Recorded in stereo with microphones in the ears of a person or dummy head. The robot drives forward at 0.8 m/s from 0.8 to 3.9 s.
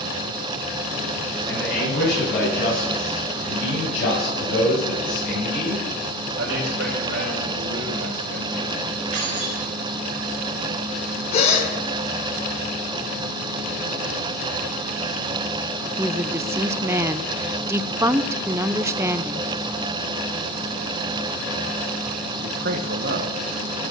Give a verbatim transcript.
In the anguish of thy justice, be just to those that esteem thee. Let me bring it back to the room. He is a deceased man, defunct in understanding. Pray for love.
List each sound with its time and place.
1.5 s a man speaking: 70° left (ahead or behind), 9 m; by 5.8 s 80° left, 8.5 m
6.4 s a man speaking: 65° right (ahead or behind), 6 m
9.1 s keys jangling: 40° right (ahead or behind), 5.5 m
11.3 s a gasp: 40° left (ahead or behind), 3 m
16.0 s a woman speaking: 20° right (ahead or behind), 0.7 m
22.4 s a man speaking: 55° right (ahead or behind), 1.5 m